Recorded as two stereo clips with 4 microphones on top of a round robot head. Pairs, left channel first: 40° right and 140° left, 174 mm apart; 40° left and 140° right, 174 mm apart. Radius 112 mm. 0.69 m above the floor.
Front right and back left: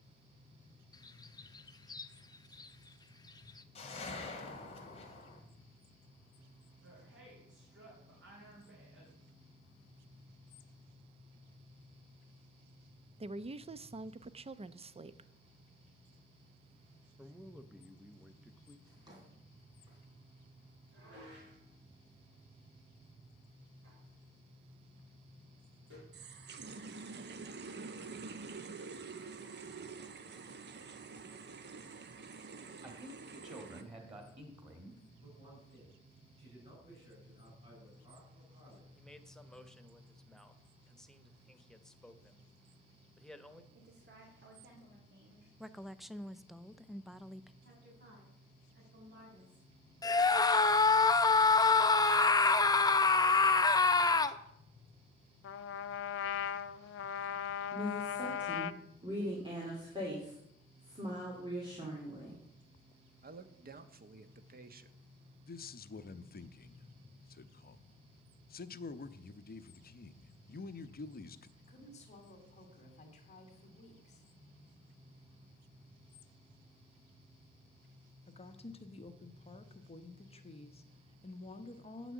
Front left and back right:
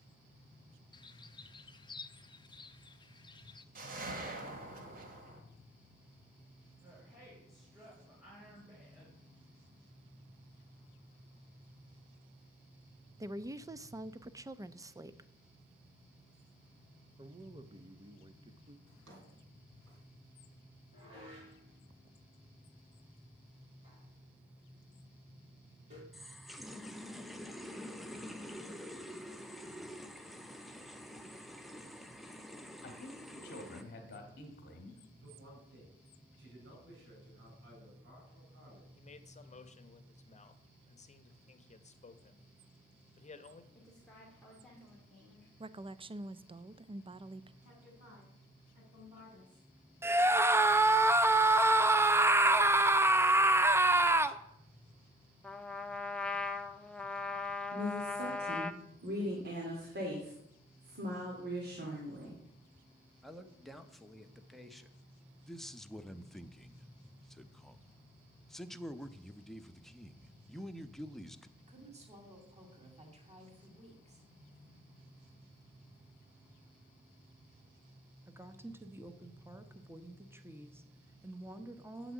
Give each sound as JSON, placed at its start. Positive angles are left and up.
{"t": 0.9, "sound": "a bird", "azimuth_deg": 5, "distance_m": 0.7}
{"t": 3.8, "sound": "a whoosh", "azimuth_deg": -100, "distance_m": 1.7}
{"t": 6.8, "sound": "a woman speaking", "azimuth_deg": 145, "distance_m": 4.0}
{"t": 13.2, "sound": "a woman speaking", "azimuth_deg": 160, "distance_m": 0.5}
{"t": 17.2, "sound": "a man speaking", "azimuth_deg": -140, "distance_m": 0.7}
{"t": 18.9, "sound": "a drawer", "azimuth_deg": -155, "distance_m": 3.0}
{"t": 20.9, "sound": "dishes clattering", "azimuth_deg": 165, "distance_m": 7.5}
{"t": 26.1, "sound": "a running tap", "azimuth_deg": 130, "distance_m": 0.8}
{"t": 32.8, "sound": "a man speaking", "azimuth_deg": 80, "distance_m": 1.7}
{"t": 35.2, "sound": "a man speaking", "azimuth_deg": -160, "distance_m": 8.0}
{"t": 39.0, "sound": "a man speaking", "azimuth_deg": 45, "distance_m": 1.1}
{"t": 43.7, "sound": "a woman speaking", "azimuth_deg": 130, "distance_m": 2.5}
{"t": 45.6, "sound": "a woman speaking", "azimuth_deg": -135, "distance_m": 0.5}
{"t": 47.6, "sound": "a woman speaking", "azimuth_deg": 170, "distance_m": 5.5}
{"t": 50.0, "sound": "a scream", "azimuth_deg": -80, "distance_m": 0.6}
{"t": 55.4, "sound": "a trumpet", "azimuth_deg": -45, "distance_m": 0.5}
{"t": 57.7, "sound": "a woman speaking", "azimuth_deg": -160, "distance_m": 2.5}
{"t": 63.2, "sound": "a man speaking", "azimuth_deg": 130, "distance_m": 1.0}
{"t": 65.5, "sound": "a man speaking", "azimuth_deg": -45, "distance_m": 0.7}
{"t": 71.6, "sound": "a woman speaking", "azimuth_deg": -90, "distance_m": 2.5}
{"t": 78.3, "sound": "a woman speaking", "azimuth_deg": -70, "distance_m": 1.0}